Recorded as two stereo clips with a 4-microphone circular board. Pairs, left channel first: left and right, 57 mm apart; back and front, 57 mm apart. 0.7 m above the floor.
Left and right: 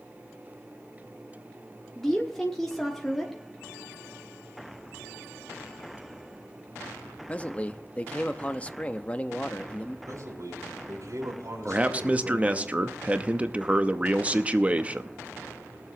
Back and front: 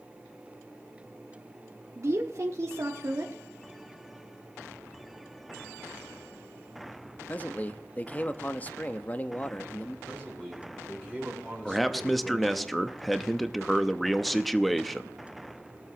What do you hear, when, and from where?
1.9 s a woman speaking: 10° left, 1.4 m
7.3 s a man speaking: 140° left, 0.5 m
10.1 s a man speaking: 105° right, 4.5 m
11.7 s a man speaking: 95° right, 0.6 m